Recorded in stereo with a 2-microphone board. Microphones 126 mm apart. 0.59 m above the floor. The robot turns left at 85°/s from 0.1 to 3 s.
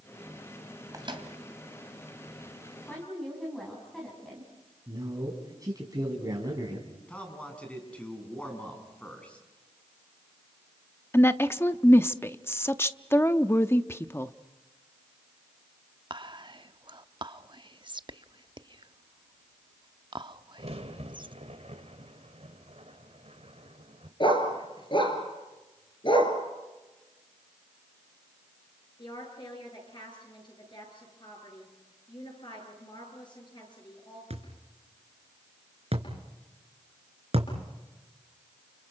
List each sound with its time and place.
0.9 s a microwave: 30° right (ahead or behind), 3 m; by 1.3 s 60° right (ahead or behind), 3 m
2.9 s a woman speaking: 15° left (ahead or behind), 5 m; by 4.5 s 5° left (ahead or behind), 5 m
4.9 s a man speaking: 30° right (ahead or behind), 5 m
7.1 s a man speaking: 10° left (ahead or behind), 5 m
11.1 s a woman speaking: 20° left (ahead or behind), 0.7 m
16.1 s whispering: 40° right (ahead or behind), 0.8 m
20.6 s a crack: 65° right (ahead or behind), 2.5 m
24.2 s a dog barking: 45° left (ahead or behind), 3 m
29.0 s a woman speaking: 40° left (ahead or behind), 9.5 m
34.3 s a thud: 60° right (ahead or behind), 3 m